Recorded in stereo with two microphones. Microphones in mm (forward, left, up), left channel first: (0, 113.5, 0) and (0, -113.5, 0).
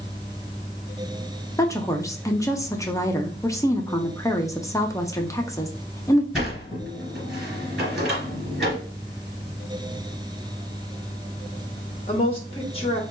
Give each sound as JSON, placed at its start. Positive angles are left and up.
{"t": 1.6, "sound": "a woman speaking", "side_deg": 15, "distance_m": 0.5}
{"t": 6.3, "sound": "a sliding door", "side_deg": 0, "distance_m": 2.5}
{"t": 12.1, "sound": "a woman speaking", "side_deg": 25, "distance_m": 0.7}